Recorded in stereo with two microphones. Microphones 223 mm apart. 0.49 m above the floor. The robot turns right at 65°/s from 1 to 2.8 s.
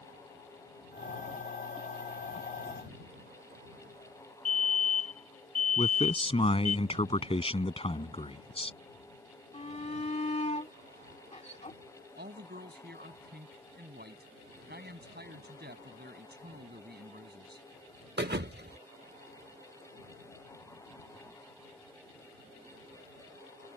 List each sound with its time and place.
4.5 s a fire alarm: 35° left (ahead or behind)
5.8 s a man speaking: 25° left (ahead or behind)
9.5 s a shout: 30° left (ahead or behind)
12.2 s a man speaking: 50° right (ahead or behind)
18.2 s a thud: 50° right (ahead or behind)